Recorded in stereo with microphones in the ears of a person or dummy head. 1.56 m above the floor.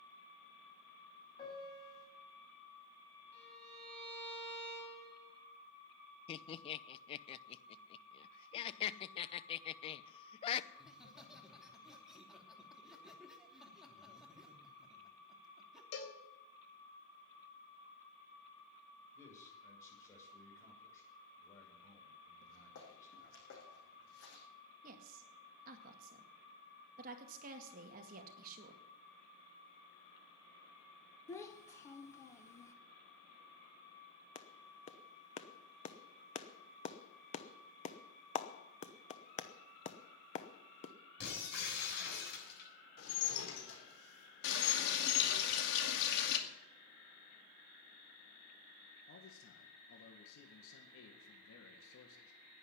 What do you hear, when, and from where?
1.4 s a piano: 20° left (ahead or behind), 6.5 m
3.3 s a violin: 5° left (ahead or behind), 8 m
6.3 s laughter: 25° left (ahead or behind), 0.7 m
10.7 s laughter: 5° right (ahead or behind), 3 m
15.9 s a cowbell: 75° left (ahead or behind), 3.5 m
19.1 s a man speaking: 15° left (ahead or behind), 6.5 m
22.4 s footsteps: 65° left (ahead or behind), 4 m; by 24.4 s 70° left (ahead or behind), 5 m
24.8 s a woman speaking: 55° right (ahead or behind), 2 m
31.3 s a child speaking: 20° left (ahead or behind), 0.8 m
34.4 s a clap: 35° left (ahead or behind), 0.8 m
41.2 s breaking glass: 55° left (ahead or behind), 8 m
43.0 s dishes clattering: 80° left, 3.5 m
44.4 s a running tap: 65° left (ahead or behind), 2.5 m
49.1 s a man speaking: 75° left (ahead or behind), 1.9 m